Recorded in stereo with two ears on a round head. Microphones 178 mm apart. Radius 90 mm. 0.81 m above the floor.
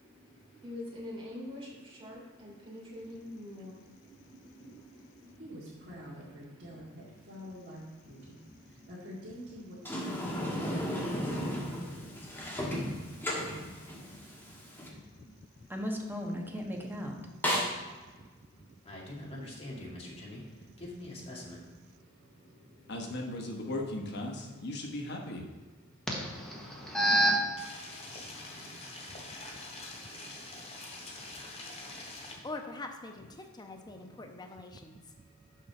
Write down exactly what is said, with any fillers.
He was in an anguish of sharp and penetrating meaning. He was proud of her delicate, flower-like beauty, of her dainty work. I must own, I can't make it out. I do not understand you, Mister Jimmy. Give me a specimen. As members of the working class, you should be happy. Or perhaps Major Tifta has made important revelations.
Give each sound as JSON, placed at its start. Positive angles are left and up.
{"t": 0.6, "sound": "a woman speaking", "side_deg": -30, "distance_m": 2.5}
{"t": 5.4, "sound": "a woman speaking", "side_deg": -60, "distance_m": 2.0}
{"t": 9.8, "sound": "a sliding door", "side_deg": 10, "distance_m": 1.4}
{"t": 15.7, "sound": "a woman speaking", "side_deg": -10, "distance_m": 1.1}
{"t": 17.4, "sound": "a snare drum", "side_deg": 10, "distance_m": 2.0}
{"t": 18.9, "sound": "a man speaking", "side_deg": 30, "distance_m": 2.0}
{"t": 22.9, "sound": "a man speaking", "side_deg": 55, "distance_m": 1.3}
{"t": 26.1, "sound": "an alarm", "side_deg": 0, "distance_m": 1.3}
{"t": 27.6, "sound": "boiling", "side_deg": 30, "distance_m": 1.7}
{"t": 32.4, "sound": "a woman speaking", "side_deg": 20, "distance_m": 0.7}